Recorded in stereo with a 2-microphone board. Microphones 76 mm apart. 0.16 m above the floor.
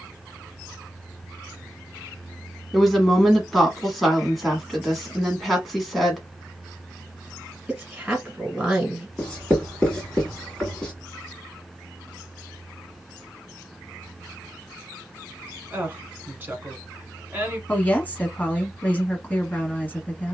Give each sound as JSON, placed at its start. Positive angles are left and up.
{"t": 2.7, "sound": "a woman speaking", "side_deg": 0, "distance_m": 1.1}
{"t": 7.7, "sound": "a woman speaking", "side_deg": -5, "distance_m": 1.8}
{"t": 9.2, "sound": "writing", "side_deg": 10, "distance_m": 1.7}
{"t": 15.7, "sound": "a woman speaking", "side_deg": -25, "distance_m": 1.2}
{"t": 17.7, "sound": "a woman speaking", "side_deg": 20, "distance_m": 1.1}